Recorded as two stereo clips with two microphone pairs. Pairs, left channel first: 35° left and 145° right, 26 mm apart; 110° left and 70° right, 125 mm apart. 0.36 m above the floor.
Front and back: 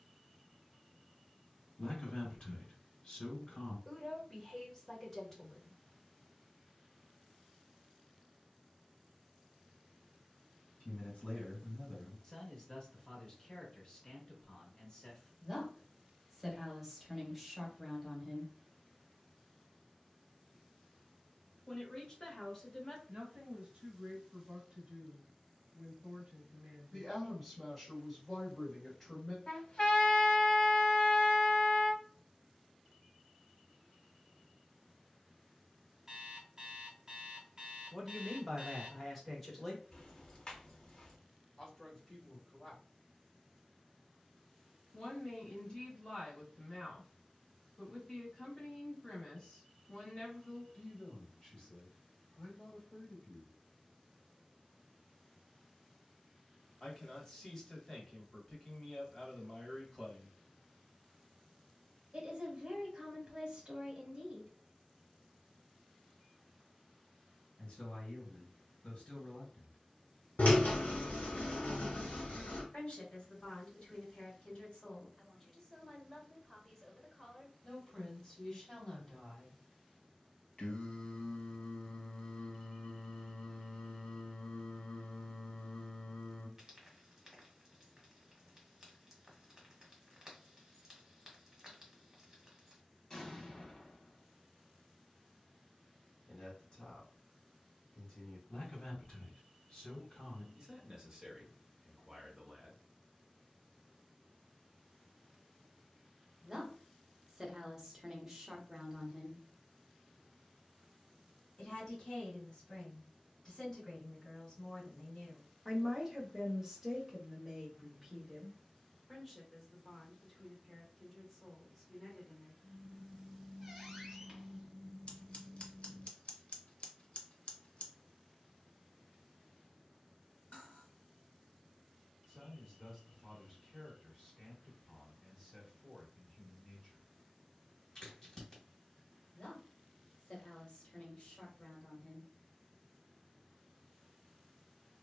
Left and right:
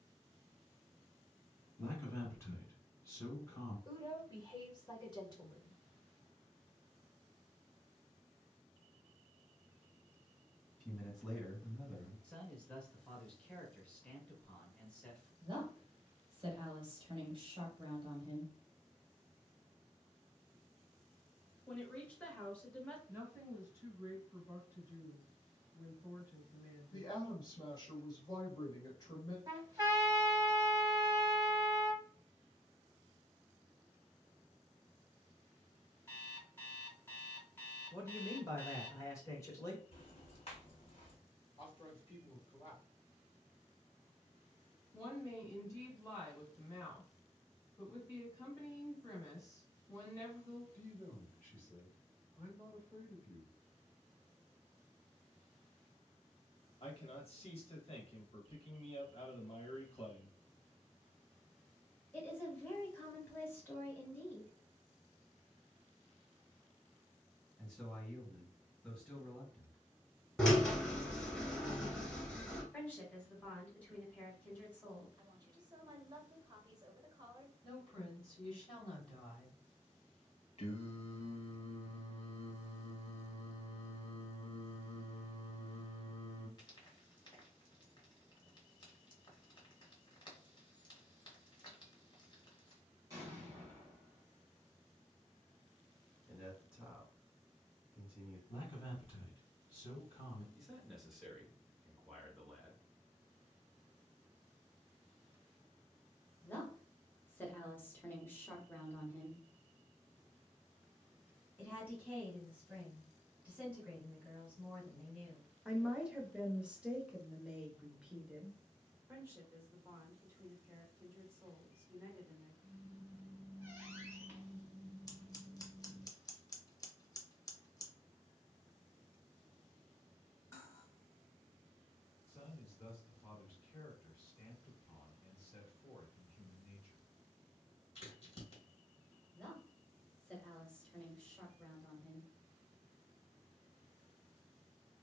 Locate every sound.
1.8 s a man speaking: 50° left, 1.7 m
3.9 s a woman speaking: 100° left, 1.1 m
10.8 s a man speaking: 25° left, 1.8 m
12.2 s a man speaking: 35° left, 1.0 m
15.4 s a woman speaking: 60° right, 1.2 m
21.7 s a woman speaking: 40° left, 0.9 m
23.1 s a woman speaking: 140° right, 1.1 m
26.9 s a woman speaking: 110° left, 1.5 m
29.5 s a trumpet: 10° right, 0.9 m
36.1 s an alarm clock: 175° left, 0.7 m
37.9 s a man speaking: 95° left, 1.0 m
39.9 s ticking: 80° left, 1.2 m
41.6 s a man speaking: 100° left, 1.7 m
44.9 s a woman speaking: 55° left, 1.7 m
50.7 s a man speaking: 45° left, 1.7 m
56.8 s a man speaking: 105° left, 1.2 m
62.1 s a woman speaking: straight behind, 1.2 m
67.6 s a man speaking: 20° left, 1.8 m
70.4 s a drill: 25° left, 1.2 m
72.7 s a woman speaking: 35° left, 1.8 m
75.2 s a woman speaking: 40° right, 1.0 m
77.6 s a woman speaking: 80° left, 1.8 m
80.6 s singing: 70° left, 0.6 m
86.6 s frying: 150° left, 1.1 m
93.1 s an explosion: 20° right, 1.2 m
96.3 s a man speaking: 5° left, 1.7 m
98.5 s a man speaking: 80° left, 1.7 m
100.5 s a man speaking: 150° right, 0.8 m
106.4 s a woman speaking: 170° left, 0.9 m
111.6 s a woman speaking: 5° right, 1.5 m
115.7 s a woman speaking: 125° right, 0.8 m
119.1 s a woman speaking: 50° right, 1.2 m
122.6 s a squeak: 105° right, 0.7 m
125.1 s scissors: 55° left, 0.5 m
130.5 s cutlery clinking: 40° left, 1.1 m
132.3 s a man speaking: 130° left, 1.1 m
137.9 s a crack: 90° left, 1.6 m
139.3 s a woman speaking: 30° left, 1.2 m